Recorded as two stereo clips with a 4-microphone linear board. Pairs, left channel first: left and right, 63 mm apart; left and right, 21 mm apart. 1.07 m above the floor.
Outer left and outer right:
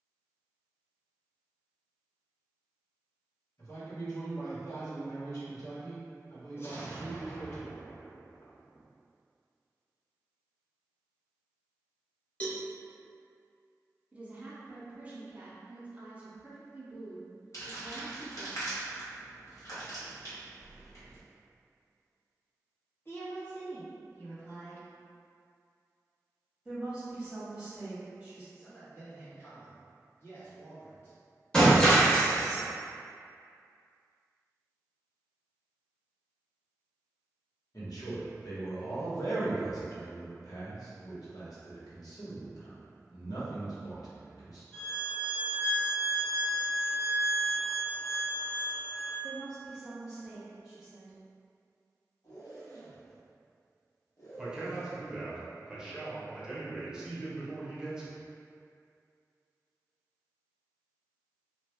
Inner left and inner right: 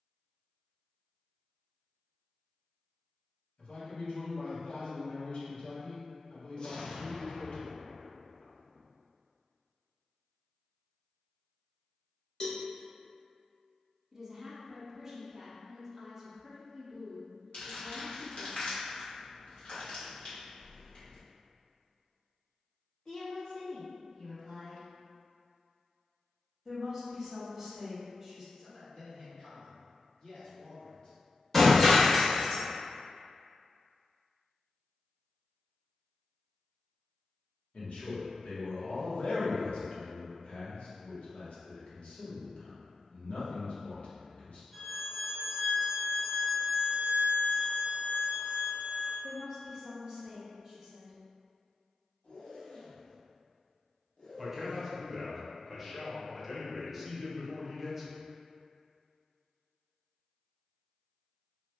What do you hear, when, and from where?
3.6 s a man speaking: 50° left (ahead or behind), 1.4 m
6.6 s an explosion: 40° left (ahead or behind), 0.5 m
12.4 s a cowbell: 25° left (ahead or behind), 0.6 m
14.1 s a woman speaking: 20° right (ahead or behind), 0.7 m
17.5 s crumpling: 55° left (ahead or behind), 1.3 m
23.1 s a woman speaking: 35° left (ahead or behind), 1.4 m
26.6 s a woman speaking: 10° right (ahead or behind), 1.4 m
28.6 s a man speaking: 35° left (ahead or behind), 1.4 m
31.5 s breaking glass: 15° left (ahead or behind), 0.8 m
37.7 s a man speaking: 70° left (ahead or behind), 1.1 m
44.7 s a violin: 15° left (ahead or behind), 1.5 m
49.2 s a woman speaking: 10° right (ahead or behind), 0.5 m
52.2 s a zipper: 55° left (ahead or behind), 1.1 m
54.4 s a man speaking: 10° right (ahead or behind), 0.7 m